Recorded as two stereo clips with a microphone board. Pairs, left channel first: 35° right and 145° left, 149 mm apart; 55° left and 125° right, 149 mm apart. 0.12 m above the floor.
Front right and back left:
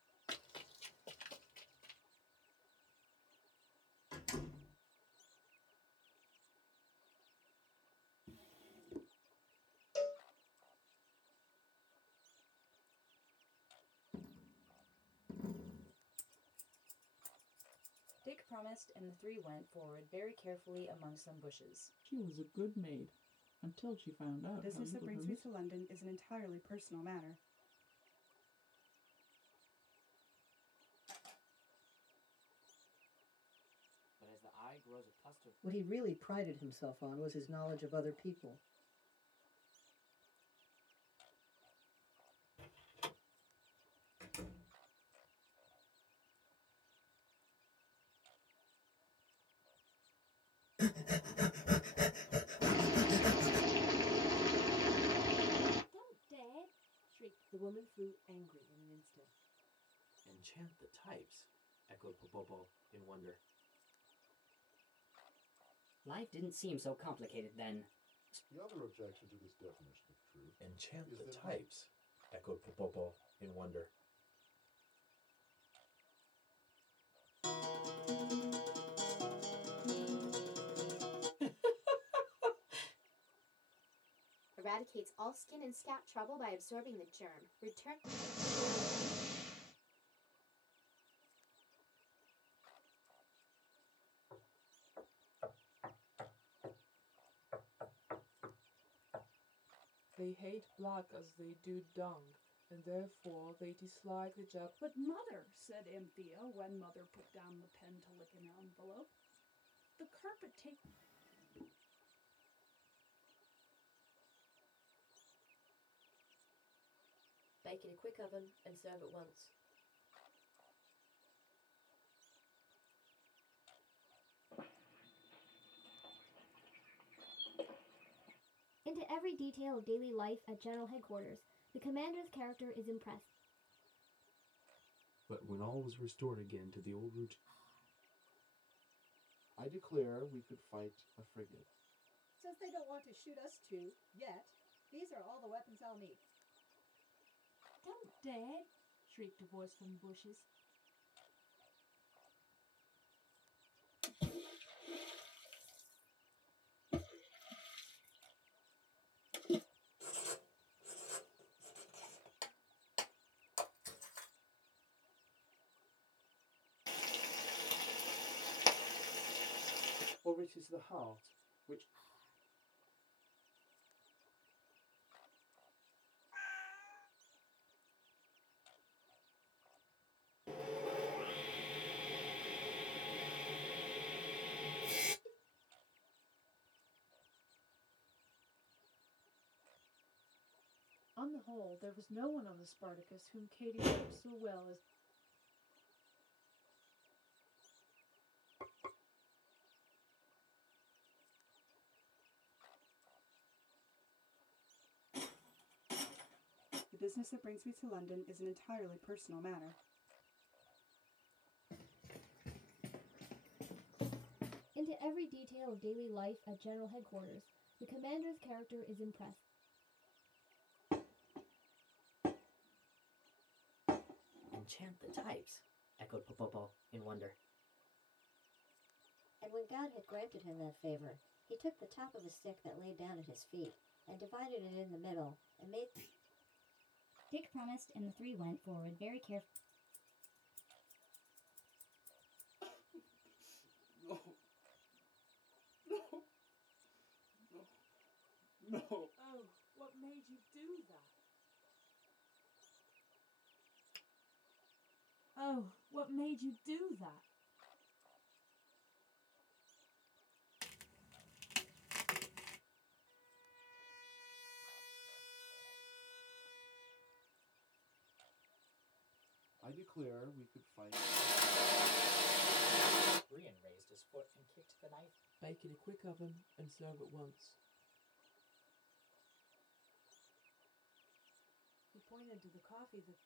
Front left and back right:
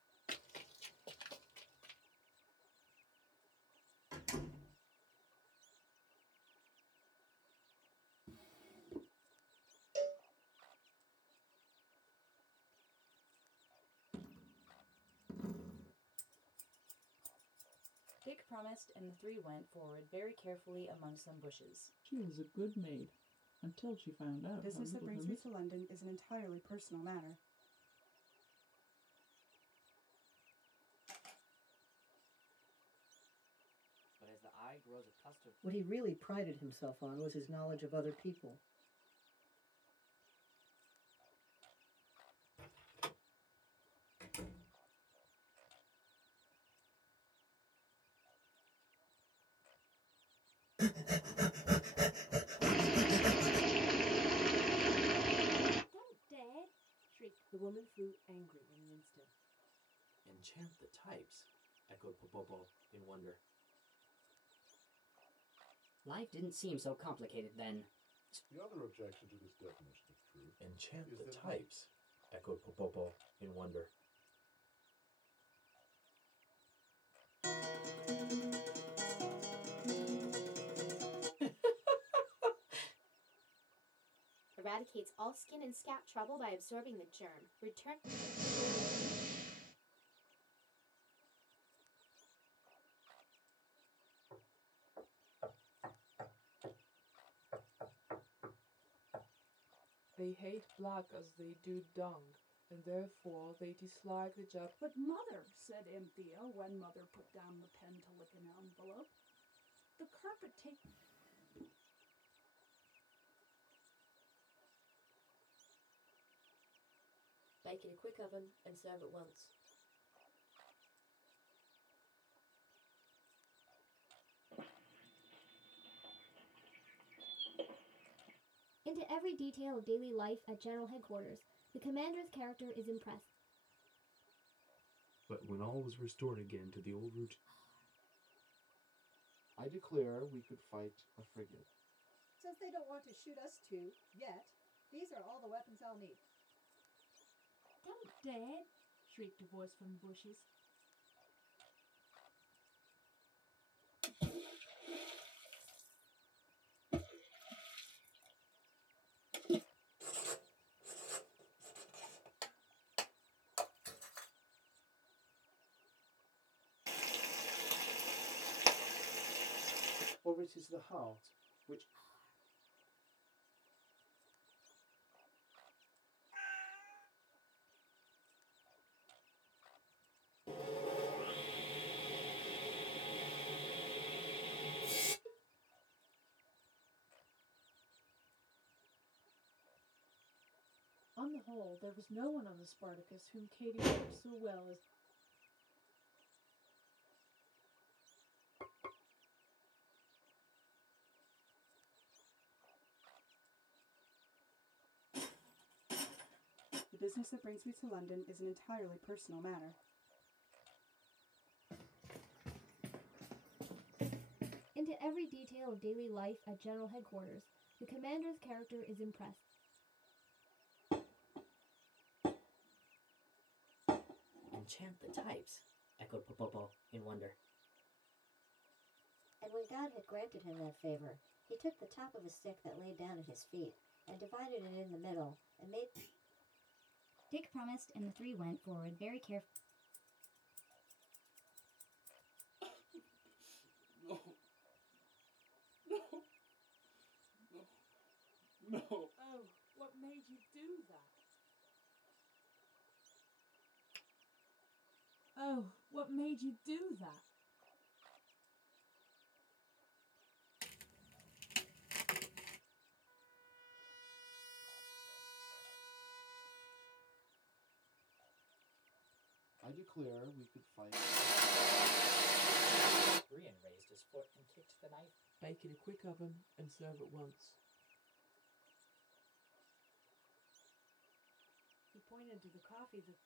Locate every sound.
0.3 s running footsteps: 30° left, 1.2 m; by 2.0 s 30° right, 1.5 m
4.1 s a door slam: 75° right, 1.0 m
8.3 s a drawer: straight behind, 0.8 m
9.9 s a cowbell: 100° right, 1.1 m
14.1 s a dropped coin: 35° right, 1.6 m
16.2 s scissors: 55° left, 1.8 m
18.2 s a woman speaking: 25° left, 1.6 m
22.1 s a woman speaking: 30° left, 2 m
24.5 s a woman speaking: 145° right, 1.2 m
31.1 s a camera shutter: 145° left, 1.9 m
34.2 s a man speaking: 20° right, 2 m
35.6 s a man speaking: straight ahead, 1.1 m
42.6 s a door slam: 15° right, 1.7 m
44.2 s a door slam: 105° left, 0.8 m
50.8 s breathing: 60° right, 1.0 m
52.6 s boiling: 150° left, 0.6 m
55.9 s a woman speaking: 15° right, 1.4 m
57.5 s a woman speaking: 95° left, 1.3 m
60.2 s a man speaking: 35° left, 1.8 m
66.0 s a man speaking: 105° right, 1.9 m
68.5 s a man speaking: 10° right, 2 m
70.6 s a man speaking: 95° right, 1.6 m
77.4 s a guitar: 65° right, 1.7 m
81.4 s a giggle: 20° right, 1.8 m
84.6 s a woman speaking: 25° left, 1.4 m
88.0 s an explosion: 130° right, 0.8 m
94.3 s knocking: 100° right, 1.5 m
100.2 s a woman speaking: 110° left, 1.2 m
104.8 s a woman speaking: 125° right, 1.1 m
110.8 s a drawer: 115° right, 1.2 m
117.6 s a woman speaking: 110° right, 1.4 m
124.5 s a squeak: 95° right, 0.6 m
128.8 s a woman speaking: 110° right, 1.8 m
135.3 s a man speaking: 130° left, 1.3 m
137.4 s whispering: 160° right, 1.4 m
139.6 s a man speaking: 170° right, 1.2 m
142.4 s a woman speaking: 95° left, 1.3 m
147.8 s a woman speaking: 30° left, 2.0 m
154.0 s a splash: 80° right, 0.8 m
160.0 s writing: 25° right, 1.9 m
162.4 s breaking glass: 25° right, 1.6 m
166.9 s frying: 75° right, 0.7 m
170.2 s a man speaking: 30° left, 1.8 m
171.9 s whispering: 170° right, 1.1 m
176.3 s a cat meowing: 30° left, 1.0 m
180.5 s sawing: 65° left, 0.6 m
185.2 s a cowbell: 25° right, 0.5 m
191.2 s a woman speaking: 130° right, 1.4 m
193.8 s a whoosh: 140° left, 0.7 m
198.6 s frying: 95° left, 0.8 m
205.1 s a rattle: 30° left, 2 m
206.9 s a woman speaking: 60° left, 1.7 m
211.7 s running footsteps: 30° right, 1.5 m; by 214.6 s 125° right, 0.5 m
214.8 s a woman speaking: 150° left, 1.6 m
220.9 s dishes clattering: 70° left, 1.1 m
224.5 s a man speaking: 40° left, 1.4 m
229.4 s a woman speaking: 5° right, 2.0 m
235.9 s a clunk: 150° right, 1.4 m
237.3 s a woman speaking: 150° left, 1.4 m
239.6 s scissors: 25° right, 2 m
242.6 s crying: 95° right, 0.8 m
249.2 s a woman speaking: 70° right, 1.5 m
253.9 s a finger snap: 5° left, 1.0 m
255.4 s a woman speaking: 30° left, 2 m
260.6 s a crack: 60° left, 0.9 m
263.1 s a trumpet: 5° right, 1.1 m
269.6 s a man speaking: 125° right, 1.5 m
270.9 s sawing: 10° right, 1.2 m
273.3 s a man speaking: 75° right, 1.8 m
275.4 s a woman speaking: 160° left, 1.5 m
281.9 s a woman speaking: 60° right, 1.5 m